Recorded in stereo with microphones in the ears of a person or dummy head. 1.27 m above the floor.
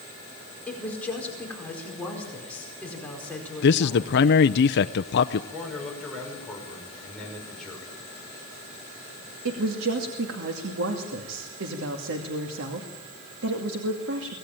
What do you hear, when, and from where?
0.7 s a woman speaking: 10° left (ahead or behind), 4.5 m
3.6 s a man speaking: 55° left (ahead or behind), 0.6 m
5.5 s a man speaking: 5° left (ahead or behind), 5.5 m
9.4 s a woman speaking: 70° right (ahead or behind), 2.5 m